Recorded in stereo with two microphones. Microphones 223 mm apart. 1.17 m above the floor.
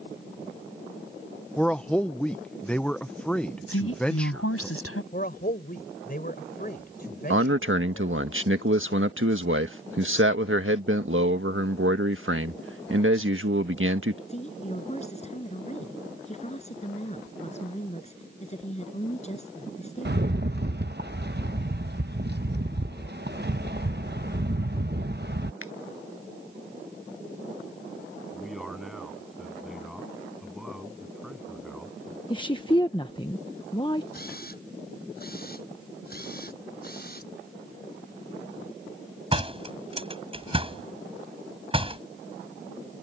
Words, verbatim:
For a whole week they were afraid See, to venture. Horses t- For a whole week they were afraid to venture. On returning to lunch, Nicholas went up to his wife, who sat with her head bent low over her embroidery frame, and as usual began to... See, your horse is tired already. He froths at the mouth, while smiling looks as if he had only just left the stable. We are now, said Zadok, above the treasure house. If she feared nothing, why...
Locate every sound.
1.6 s a man speaking: 5° left (ahead or behind)
3.7 s a woman speaking: 85° left
5.1 s a man speaking: 40° left (ahead or behind)
7.3 s a man speaking: 65° right (ahead or behind)
14.3 s a woman speaking: 30° left (ahead or behind)
20.1 s a rattle: 50° right (ahead or behind)
25.6 s a finger snap: 75° right (ahead or behind)
28.3 s a man speaking: centre (ahead or behind)
32.3 s a woman speaking: 20° left (ahead or behind)
34.1 s a camera shutter: 45° left (ahead or behind)
39.3 s a door slam: 25° right (ahead or behind)